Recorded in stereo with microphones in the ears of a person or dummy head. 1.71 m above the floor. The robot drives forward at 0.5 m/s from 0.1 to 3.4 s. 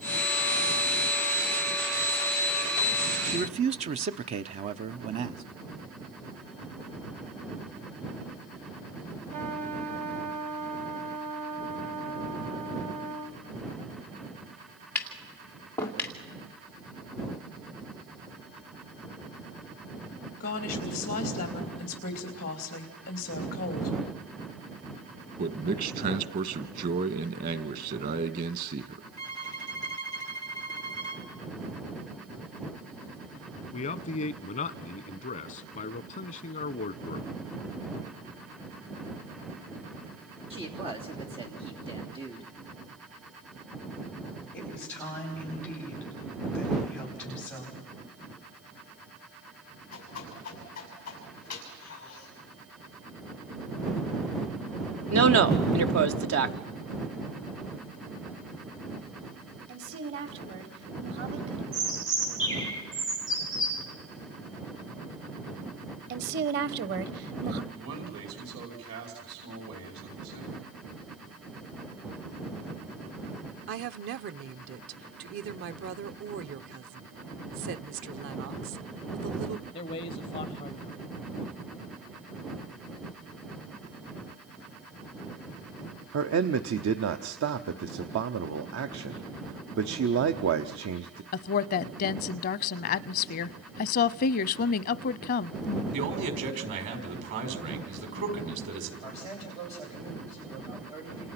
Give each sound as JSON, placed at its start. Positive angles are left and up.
{"t": 3.3, "sound": "a man speaking", "side_deg": -40, "distance_m": 0.7}
{"t": 9.3, "sound": "a trumpet", "side_deg": -45, "distance_m": 4.5}
{"t": 14.9, "sound": "tapping", "side_deg": 10, "distance_m": 2.5}
{"t": 20.4, "sound": "a woman speaking", "side_deg": 40, "distance_m": 3.0}
{"t": 25.4, "sound": "a man speaking", "side_deg": -45, "distance_m": 1.5}
{"t": 29.2, "sound": "a violin", "side_deg": -40, "distance_m": 3.0}
{"t": 33.7, "sound": "a man speaking", "side_deg": 40, "distance_m": 0.7}
{"t": 40.5, "sound": "a woman speaking", "side_deg": -25, "distance_m": 3.0}
{"t": 44.5, "sound": "a woman speaking", "side_deg": 5, "distance_m": 9.0}
{"t": 49.9, "sound": "a whoosh", "side_deg": 45, "distance_m": 5.5}
{"t": 55.1, "sound": "a woman speaking", "side_deg": -70, "distance_m": 1.2}
{"t": 59.7, "sound": "a woman speaking", "side_deg": -70, "distance_m": 4.0}
{"t": 61.7, "sound": "a bird", "side_deg": -35, "distance_m": 7.5}
{"t": 66.1, "sound": "a woman speaking", "side_deg": -55, "distance_m": 1.2}
{"t": 67.7, "sound": "a man speaking", "side_deg": -85, "distance_m": 5.5}
{"t": 73.7, "sound": "a woman speaking", "side_deg": -60, "distance_m": 0.8}
{"t": 79.7, "sound": "a man speaking", "side_deg": 25, "distance_m": 0.6}
{"t": 86.1, "sound": "a man speaking", "side_deg": -70, "distance_m": 0.8}
{"t": 91.3, "sound": "a woman speaking", "side_deg": 50, "distance_m": 0.5}
{"t": 95.9, "sound": "a man speaking", "side_deg": -70, "distance_m": 5.5}
{"t": 99.0, "sound": "a man speaking", "side_deg": -15, "distance_m": 9.5}